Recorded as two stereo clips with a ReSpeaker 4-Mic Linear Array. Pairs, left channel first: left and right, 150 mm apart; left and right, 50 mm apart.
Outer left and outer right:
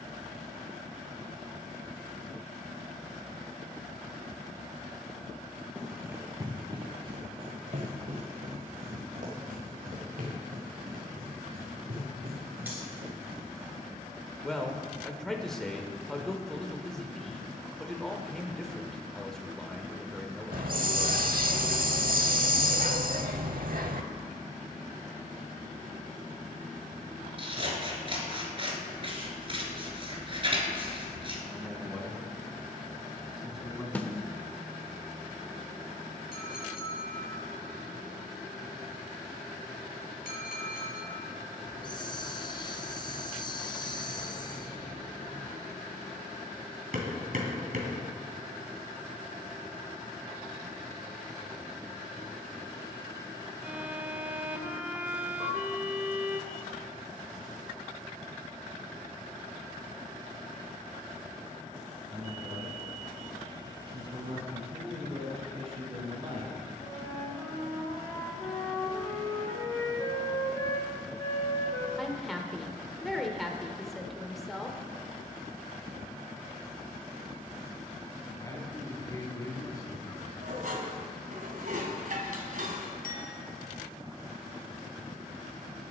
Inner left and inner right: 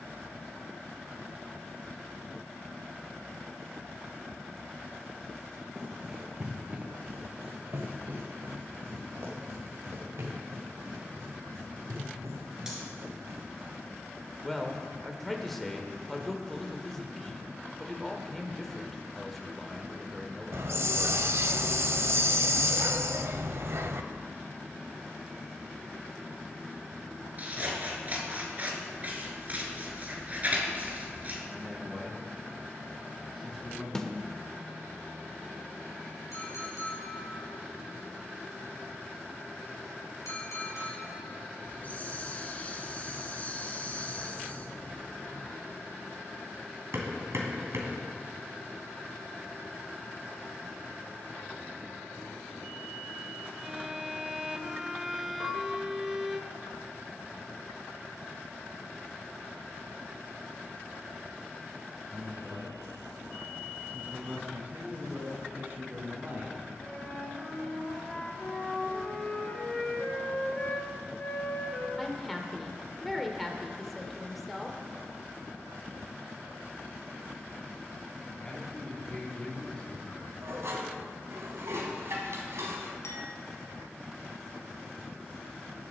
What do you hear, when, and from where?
5.8 s running footsteps: 10° right (ahead or behind), 1.9 m; by 13.7 s 75° right (ahead or behind), 6.5 m
12.7 s cutlery clinking: 10° right (ahead or behind), 3 m
14.4 s a man speaking: 5° left (ahead or behind), 1.4 m
20.5 s a hiss: 70° right (ahead or behind), 0.7 m
27.4 s scissors: 35° right (ahead or behind), 2 m
31.5 s a man speaking: centre (ahead or behind), 3 m
34.0 s a snare drum: 10° left (ahead or behind), 0.9 m
36.3 s a clink: 80° left, 4 m
41.6 s a hiss: 30° left (ahead or behind), 1.6 m
46.9 s hammering: 70° right (ahead or behind), 2.5 m
53.6 s a violin: 10° right (ahead or behind), 0.7 m
55.4 s a piano: 25° right (ahead or behind), 2.5 m
62.1 s a man speaking: 40° right (ahead or behind), 3.5 m
66.8 s a flute: 20° left (ahead or behind), 2 m
72.0 s a woman speaking: centre (ahead or behind), 1.3 m
78.4 s a man speaking: 25° left (ahead or behind), 3 m
80.4 s dishes clattering: 65° right (ahead or behind), 1.9 m
83.0 s a clink: 75° left (ahead or behind), 2 m